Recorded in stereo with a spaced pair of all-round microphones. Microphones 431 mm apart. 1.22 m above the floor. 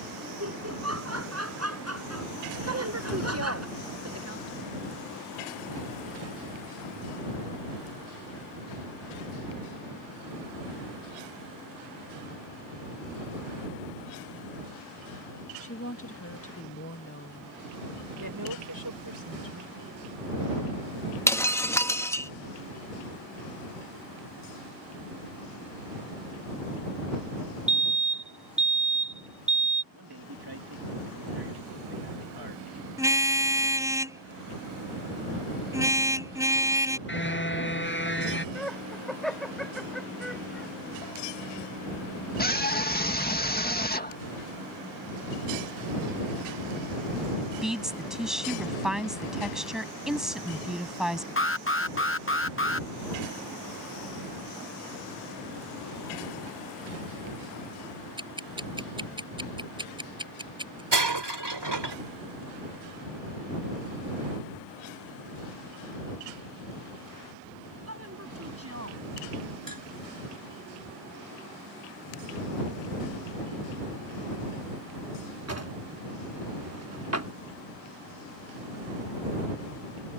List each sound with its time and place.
0.2 s laughter: 35° right (ahead or behind)
2.7 s a woman speaking: 35° right (ahead or behind)
15.6 s a woman speaking: 30° left (ahead or behind)
18.2 s a woman speaking: 50° right (ahead or behind)
21.3 s breaking glass: 5° left (ahead or behind)
27.7 s a fire alarm: 15° right (ahead or behind)
29.9 s a man speaking: 60° right (ahead or behind)
33.0 s a car horn: 5° right (ahead or behind)
37.1 s a car horn: 25° left (ahead or behind)
38.5 s laughter: centre (ahead or behind)
42.4 s a scream: 20° left (ahead or behind)
47.4 s a woman speaking: centre (ahead or behind)
51.4 s an alarm: 30° left (ahead or behind)
58.2 s ticking: 10° right (ahead or behind)
60.9 s breaking glass: 70° right (ahead or behind)
67.9 s a woman speaking: 35° right (ahead or behind)
69.7 s dishes clattering: 50° right (ahead or behind)
75.5 s a drawer: 35° right (ahead or behind)